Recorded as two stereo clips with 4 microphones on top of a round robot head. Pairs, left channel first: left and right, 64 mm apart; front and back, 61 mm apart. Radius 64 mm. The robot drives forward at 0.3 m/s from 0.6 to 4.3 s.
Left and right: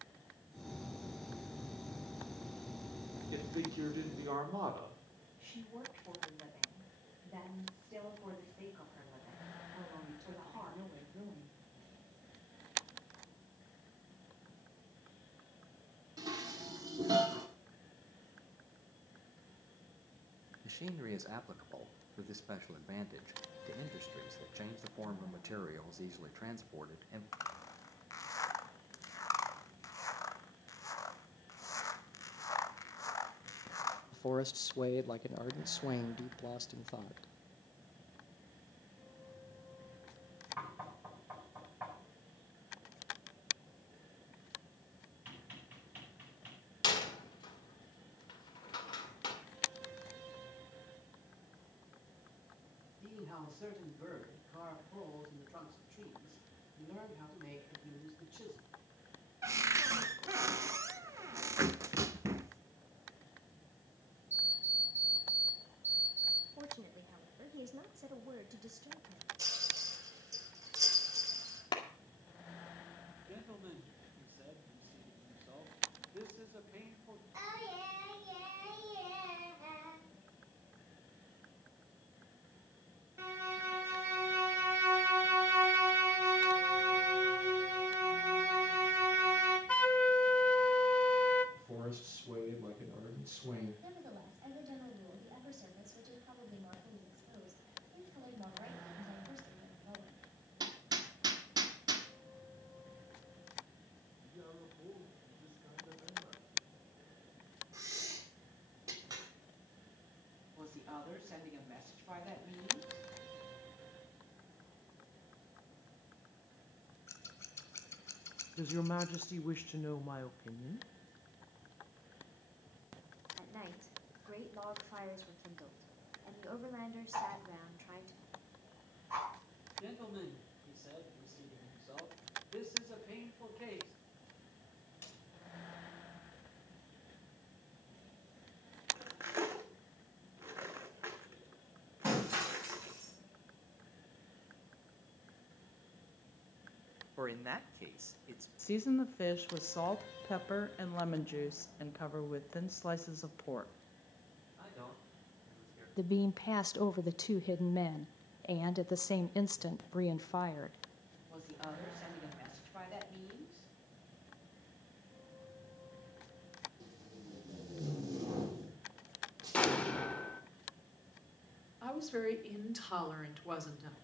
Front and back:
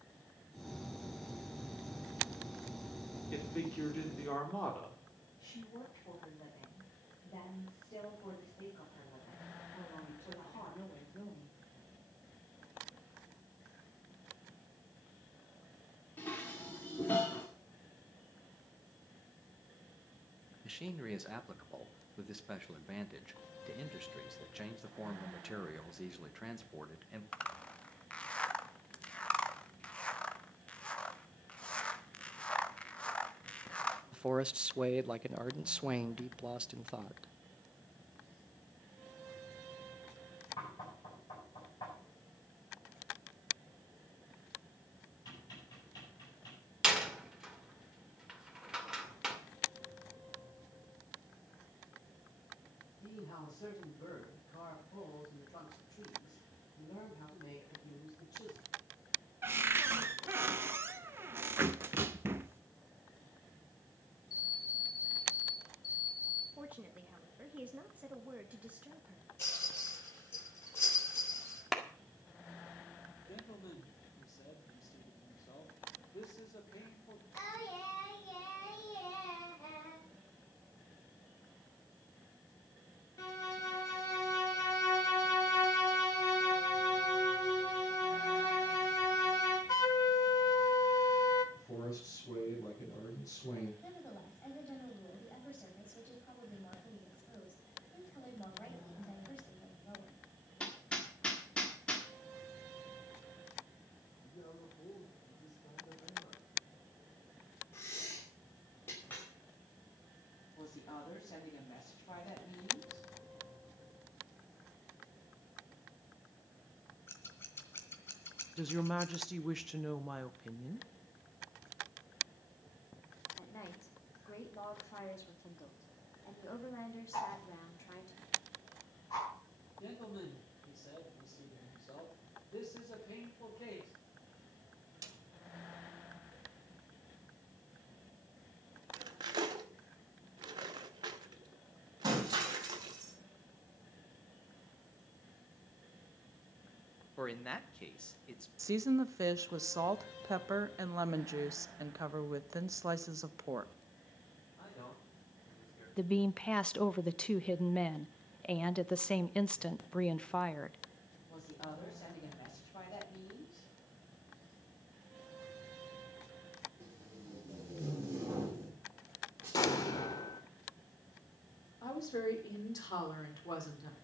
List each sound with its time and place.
3.3 s a man speaking: 70° right, 3.5 m; by 5.0 s 75° right, 3 m
5.4 s a woman speaking: 30° right, 6.5 m
9.7 s a woman speaking: 60° right, 4 m
16.2 s dishes clattering: 70° right, 1.9 m
20.6 s a man speaking: 100° right, 1.2 m
27.3 s a zipper: 70° left, 1.0 m
34.1 s a man speaking: 105° left, 0.6 m
40.6 s knocking: 30° right, 8 m
46.8 s a door slam: 100° left, 2 m
53.0 s a man speaking: 25° right, 7 m
59.4 s a cupboard door: 130° right, 0.6 m
64.3 s an alarm clock: 30° right, 7.5 m
66.6 s a woman speaking: 115° right, 1.8 m
69.4 s a rattle: 60° right, 8.5 m
71.7 s a clap: 90° left, 1.9 m
73.3 s a man speaking: 30° right, 3 m
77.3 s singing: 55° right, 6.5 m
83.2 s a violin: 45° right, 3.5 m
89.7 s a flute: 20° left, 1.0 m
91.5 s a man speaking: 40° right, 7 m
93.8 s a woman speaking: 70° right, 6.5 m
100.6 s hammering: 75° right, 1.6 m
104.2 s a man speaking: 35° right, 4.5 m
107.7 s breathing: 55° right, 3 m
109.0 s dripping: 70° right, 3.5 m
110.5 s a woman speaking: 35° right, 7.5 m
117.1 s scissors: 45° left, 1.4 m
118.6 s a woman speaking: 100° left, 0.8 m
123.4 s a woman speaking: 45° right, 2 m
127.1 s a whoosh: 40° right, 8 m
129.8 s a man speaking: 35° right, 6 m
135.0 s a snare drum: 155° left, 1.9 m
138.9 s cutlery clinking: 155° right, 0.6 m
142.0 s breaking glass: 155° right, 3.5 m
147.2 s a man speaking: 70° right, 1.0 m
148.6 s a woman speaking: 145° left, 0.8 m
154.6 s a man speaking: 45° right, 6.5 m
156.0 s a woman speaking: 75° left, 0.8 m
161.3 s a woman speaking: 25° right, 6 m
166.8 s tape being pulled: 120° right, 3 m
169.5 s an explosion: 20° left, 1.2 m
171.8 s a woman speaking: straight ahead, 3.5 m